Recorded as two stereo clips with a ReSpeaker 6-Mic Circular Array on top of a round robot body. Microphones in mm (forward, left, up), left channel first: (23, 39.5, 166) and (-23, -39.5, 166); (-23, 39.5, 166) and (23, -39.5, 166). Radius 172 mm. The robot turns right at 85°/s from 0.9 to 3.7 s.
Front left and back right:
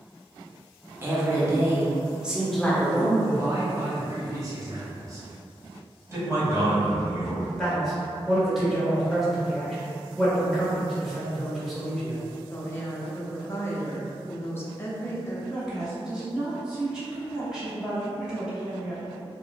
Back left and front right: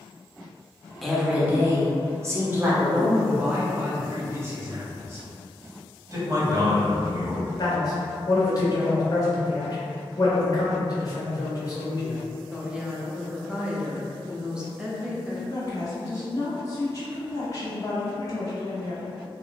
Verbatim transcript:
Every day seems like a long Why am I very busy hands? Did my gun you? That one of the two generals present in the action went with the company to defend the village of Solution. Oh yeah, the proprietor who knows everything. Look, Cass, it does not suit your complexion about retorting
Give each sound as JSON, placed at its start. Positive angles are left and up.
{"t": 1.0, "sound": "a woman speaking", "azimuth_deg": -150, "distance_m": 1.0}
{"t": 3.2, "sound": "a man speaking", "azimuth_deg": -145, "distance_m": 1.6}
{"t": 6.1, "sound": "a man speaking", "azimuth_deg": -75, "distance_m": 1.6}
{"t": 7.6, "sound": "a man speaking", "azimuth_deg": 150, "distance_m": 1.8}
{"t": 12.5, "sound": "a woman speaking", "azimuth_deg": 15, "distance_m": 1.0}
{"t": 15.5, "sound": "a woman speaking", "azimuth_deg": 160, "distance_m": 1.3}